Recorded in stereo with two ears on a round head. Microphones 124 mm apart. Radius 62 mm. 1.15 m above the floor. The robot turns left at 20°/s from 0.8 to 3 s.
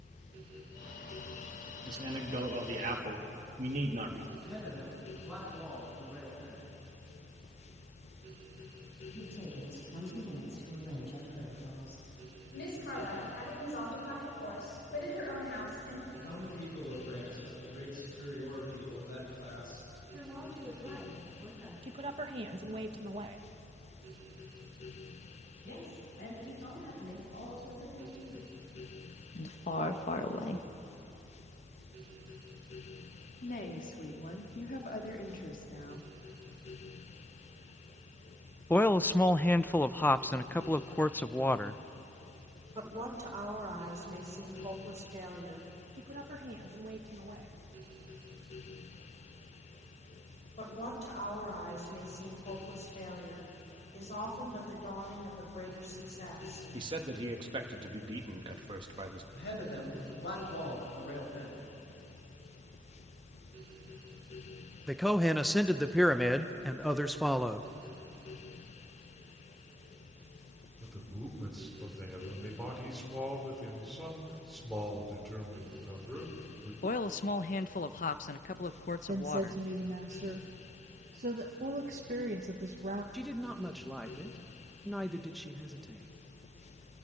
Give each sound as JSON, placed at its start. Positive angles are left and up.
{"t": 1.9, "sound": "a man speaking", "side_deg": -25, "distance_m": 2.0}
{"t": 4.4, "sound": "a man speaking", "side_deg": 0, "distance_m": 9.0}
{"t": 9.1, "sound": "a woman speaking", "side_deg": 45, "distance_m": 7.5}
{"t": 12.5, "sound": "a woman speaking", "side_deg": 85, "distance_m": 5.0}
{"t": 16.1, "sound": "a man speaking", "side_deg": 70, "distance_m": 7.0}
{"t": 20.1, "sound": "a woman speaking", "side_deg": -10, "distance_m": 8.0}
{"t": 21.8, "sound": "a woman speaking", "side_deg": -40, "distance_m": 1.5}
{"t": 25.6, "sound": "a woman speaking", "side_deg": 75, "distance_m": 7.0}
{"t": 29.4, "sound": "a woman speaking", "side_deg": 50, "distance_m": 1.5}
{"t": 33.4, "sound": "a woman speaking", "side_deg": 55, "distance_m": 2.0}
{"t": 38.7, "sound": "a man speaking", "side_deg": 10, "distance_m": 0.6}
{"t": 42.8, "sound": "a woman speaking", "side_deg": -20, "distance_m": 3.5}
{"t": 45.9, "sound": "a woman speaking", "side_deg": -50, "distance_m": 1.8}
{"t": 50.6, "sound": "a woman speaking", "side_deg": 50, "distance_m": 6.0}
{"t": 56.7, "sound": "a man speaking", "side_deg": -30, "distance_m": 1.7}
{"t": 59.3, "sound": "a man speaking", "side_deg": 90, "distance_m": 6.0}
{"t": 64.9, "sound": "a man speaking", "side_deg": 0, "distance_m": 0.7}
{"t": 70.8, "sound": "a man speaking", "side_deg": 0, "distance_m": 4.5}
{"t": 76.8, "sound": "a man speaking", "side_deg": 55, "distance_m": 0.7}
{"t": 79.1, "sound": "a woman speaking", "side_deg": -55, "distance_m": 1.3}
{"t": 83.1, "sound": "a woman speaking", "side_deg": 0, "distance_m": 1.0}